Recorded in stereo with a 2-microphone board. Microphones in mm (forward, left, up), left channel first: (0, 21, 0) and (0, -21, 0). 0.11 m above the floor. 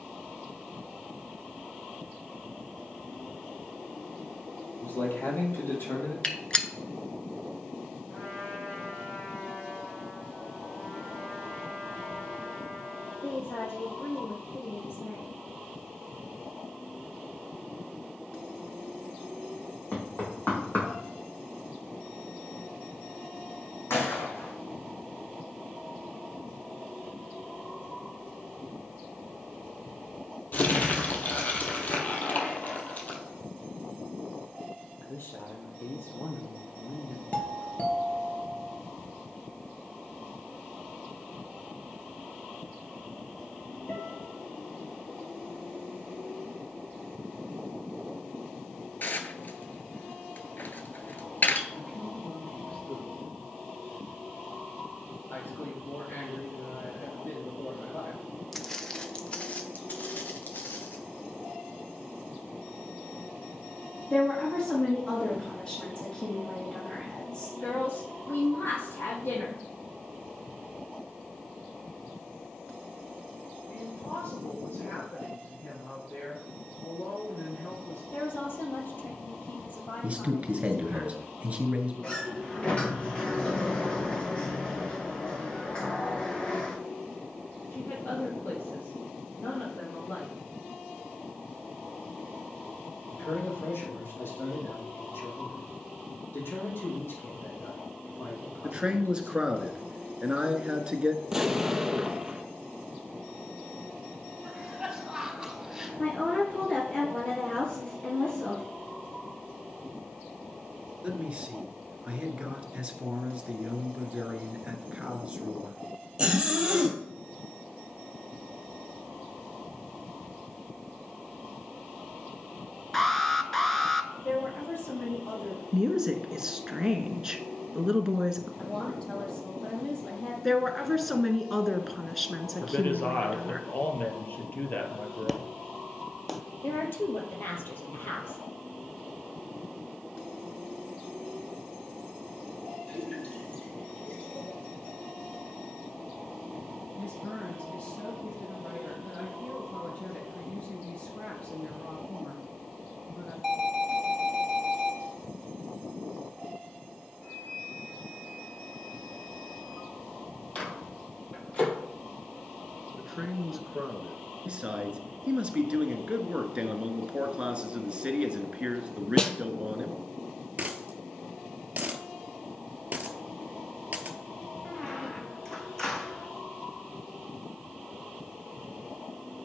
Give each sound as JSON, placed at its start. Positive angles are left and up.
{"t": 4.8, "sound": "a man speaking", "side_deg": 60, "distance_m": 3.5}
{"t": 6.2, "sound": "a gunshot", "side_deg": 20, "distance_m": 1.0}
{"t": 8.1, "sound": "a trumpet", "side_deg": 50, "distance_m": 3.5}
{"t": 13.2, "sound": "a woman speaking", "side_deg": 65, "distance_m": 5.5}
{"t": 19.9, "sound": "knocking", "side_deg": 50, "distance_m": 5.0}
{"t": 23.9, "sound": "a gunshot", "side_deg": 70, "distance_m": 2.5}
{"t": 30.5, "sound": "crumpling", "side_deg": 45, "distance_m": 1.6}
{"t": 35.0, "sound": "a man speaking", "side_deg": 60, "distance_m": 3.0}
{"t": 37.3, "sound": "a doorbell", "side_deg": 35, "distance_m": 2.5}
{"t": 43.9, "sound": "a guitar", "side_deg": 40, "distance_m": 2.5}
{"t": 49.0, "sound": "dishes clattering", "side_deg": 50, "distance_m": 1.1}
{"t": 51.7, "sound": "a man speaking", "side_deg": 15, "distance_m": 4.5}
{"t": 55.3, "sound": "a man speaking", "side_deg": 70, "distance_m": 5.0}
{"t": 58.5, "sound": "footsteps", "side_deg": 0, "distance_m": 1.6}
{"t": 64.1, "sound": "a woman speaking", "side_deg": 25, "distance_m": 5.0}
{"t": 67.6, "sound": "a woman speaking", "side_deg": 70, "distance_m": 5.0}
{"t": 73.7, "sound": "a woman speaking", "side_deg": 60, "distance_m": 3.5}
{"t": 78.1, "sound": "a woman speaking", "side_deg": 50, "distance_m": 3.0}
{"t": 80.0, "sound": "a man speaking", "side_deg": -35, "distance_m": 1.8}
{"t": 82.0, "sound": "a sliding door", "side_deg": 20, "distance_m": 3.0}
{"t": 87.7, "sound": "a woman speaking", "side_deg": 65, "distance_m": 5.0}
{"t": 93.1, "sound": "a man speaking", "side_deg": 70, "distance_m": 4.5}
{"t": 98.6, "sound": "a man speaking", "side_deg": -20, "distance_m": 1.3}
{"t": 101.2, "sound": "an explosion", "side_deg": -10, "distance_m": 1.1}
{"t": 104.4, "sound": "a cough", "side_deg": -15, "distance_m": 4.5}
{"t": 106.0, "sound": "a woman speaking", "side_deg": 25, "distance_m": 2.5}
{"t": 111.0, "sound": "a man speaking", "side_deg": -25, "distance_m": 1.5}
{"t": 116.2, "sound": "a zipper", "side_deg": -25, "distance_m": 2.5}
{"t": 122.9, "sound": "an alarm", "side_deg": 5, "distance_m": 0.9}
{"t": 124.2, "sound": "a woman speaking", "side_deg": 60, "distance_m": 3.0}
{"t": 125.7, "sound": "a woman speaking", "side_deg": -15, "distance_m": 1.1}
{"t": 128.6, "sound": "a woman speaking", "side_deg": 20, "distance_m": 4.5}
{"t": 130.4, "sound": "a woman speaking", "side_deg": 0, "distance_m": 1.2}
{"t": 132.6, "sound": "a man speaking", "side_deg": 50, "distance_m": 1.9}
{"t": 135.3, "sound": "an explosion", "side_deg": 0, "distance_m": 0.6}
{"t": 136.6, "sound": "a woman speaking", "side_deg": 60, "distance_m": 2.5}
{"t": 142.9, "sound": "a splash", "side_deg": 30, "distance_m": 4.0}
{"t": 147.0, "sound": "a woman speaking", "side_deg": 35, "distance_m": 3.5}
{"t": 153.4, "sound": "an alarm", "side_deg": -5, "distance_m": 4.5}
{"t": 157.2, "sound": "a flute", "side_deg": 50, "distance_m": 5.0}
{"t": 160.6, "sound": "a microwave", "side_deg": 35, "distance_m": 3.5}
{"t": 163.0, "sound": "a man speaking", "side_deg": -10, "distance_m": 1.1}
{"t": 164.4, "sound": "a man speaking", "side_deg": -30, "distance_m": 1.1}
{"t": 169.2, "sound": "a snare drum", "side_deg": 20, "distance_m": 1.0}
{"t": 170.6, "sound": "a dropped coin", "side_deg": -40, "distance_m": 1.2}
{"t": 174.7, "sound": "a squeak", "side_deg": 10, "distance_m": 1.2}